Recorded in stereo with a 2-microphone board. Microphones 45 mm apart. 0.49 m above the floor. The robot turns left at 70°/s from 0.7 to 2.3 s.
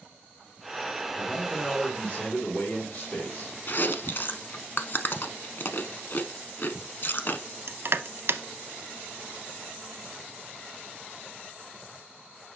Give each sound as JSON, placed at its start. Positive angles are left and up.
{"t": 1.2, "sound": "a man speaking", "azimuth_deg": -155, "distance_m": 1.6}
{"t": 3.7, "sound": "chewing", "side_deg": 50, "distance_m": 0.7}
{"t": 7.7, "sound": "crushing", "side_deg": -60, "distance_m": 0.6}